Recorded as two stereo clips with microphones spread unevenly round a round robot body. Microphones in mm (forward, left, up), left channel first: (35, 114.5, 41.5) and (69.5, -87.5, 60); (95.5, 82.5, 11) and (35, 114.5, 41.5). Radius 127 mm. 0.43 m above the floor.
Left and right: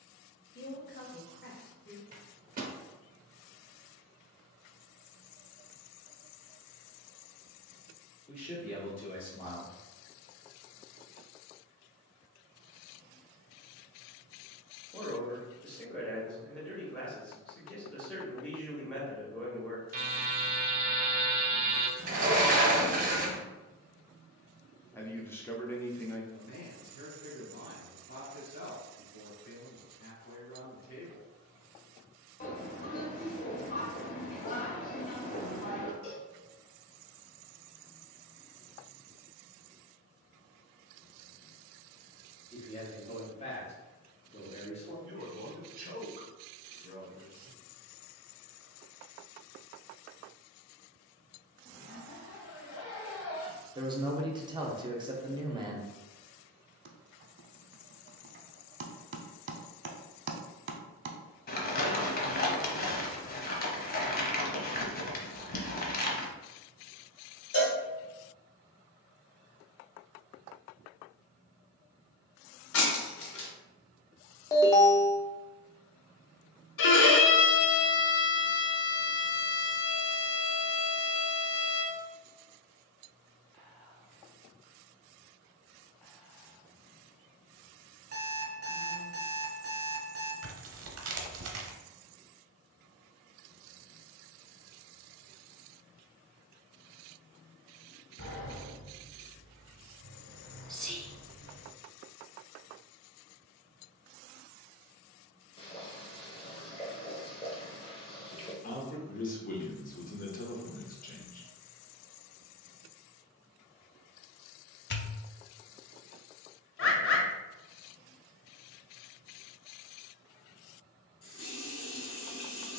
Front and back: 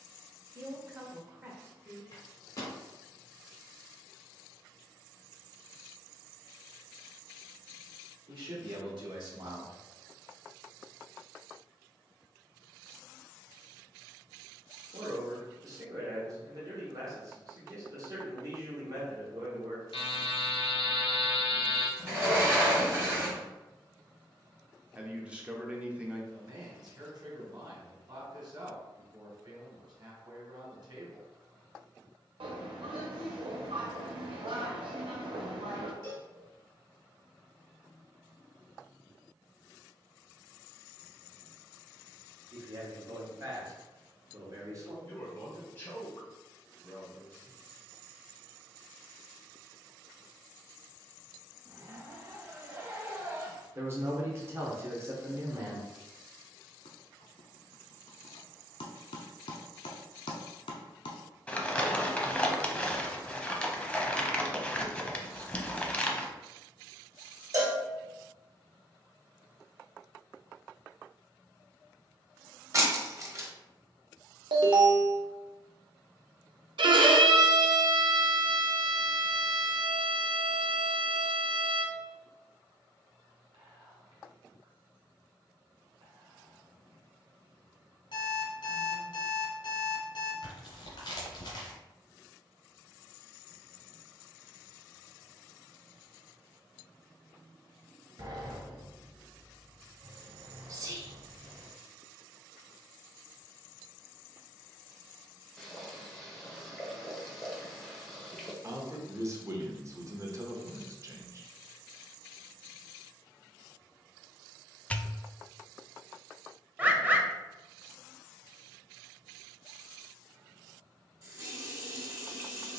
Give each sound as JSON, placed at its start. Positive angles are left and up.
{"t": 0.6, "sound": "a woman speaking", "azimuth_deg": 80, "distance_m": 1.5}
{"t": 2.1, "sound": "a microwave", "azimuth_deg": -30, "distance_m": 1.2}
{"t": 8.3, "sound": "a man speaking", "azimuth_deg": 130, "distance_m": 1.3}
{"t": 14.9, "sound": "a man speaking", "azimuth_deg": 160, "distance_m": 1.4}
{"t": 19.9, "sound": "a buzzer", "azimuth_deg": -30, "distance_m": 1.1}
{"t": 22.0, "sound": "a sliding door", "azimuth_deg": -130, "distance_m": 0.7}
{"t": 24.9, "sound": "a man speaking", "azimuth_deg": 45, "distance_m": 0.8}
{"t": 26.3, "sound": "a man speaking", "azimuth_deg": 120, "distance_m": 1.9}
{"t": 32.4, "sound": "a bird", "azimuth_deg": 150, "distance_m": 0.7}
{"t": 36.0, "sound": "a cowbell", "azimuth_deg": 165, "distance_m": 0.9}
{"t": 42.5, "sound": "a man speaking", "azimuth_deg": 100, "distance_m": 1.5}
{"t": 45.0, "sound": "a man speaking", "azimuth_deg": -40, "distance_m": 1.8}
{"t": 51.6, "sound": "a zipper", "azimuth_deg": 105, "distance_m": 1.8}
{"t": 53.8, "sound": "a man speaking", "azimuth_deg": -135, "distance_m": 0.8}
{"t": 56.9, "sound": "typing on a keyboard", "azimuth_deg": -50, "distance_m": 0.5}
{"t": 61.5, "sound": "crumpling", "azimuth_deg": 50, "distance_m": 0.9}
{"t": 67.5, "sound": "a cowbell", "azimuth_deg": 100, "distance_m": 1.9}
{"t": 72.7, "sound": "breaking glass", "azimuth_deg": 95, "distance_m": 1.0}
{"t": 74.5, "sound": "an alarm", "azimuth_deg": 160, "distance_m": 0.6}
{"t": 76.8, "sound": "a violin", "azimuth_deg": 125, "distance_m": 0.5}
{"t": 83.5, "sound": "whispering", "azimuth_deg": 175, "distance_m": 1.6}
{"t": 88.1, "sound": "an alarm clock", "azimuth_deg": -35, "distance_m": 1.5}
{"t": 90.4, "sound": "tearing paper", "azimuth_deg": -65, "distance_m": 0.8}
{"t": 98.2, "sound": "a sliding door", "azimuth_deg": 145, "distance_m": 1.1}
{"t": 100.7, "sound": "whispering", "azimuth_deg": 170, "distance_m": 0.9}
{"t": 105.6, "sound": "boiling", "azimuth_deg": 40, "distance_m": 1.3}
{"t": 108.6, "sound": "a man speaking", "azimuth_deg": 90, "distance_m": 1.1}
{"t": 114.9, "sound": "a pop", "azimuth_deg": 60, "distance_m": 0.5}
{"t": 116.8, "sound": "a bird", "azimuth_deg": 75, "distance_m": 0.8}
{"t": 121.2, "sound": "a running tap", "azimuth_deg": 100, "distance_m": 1.8}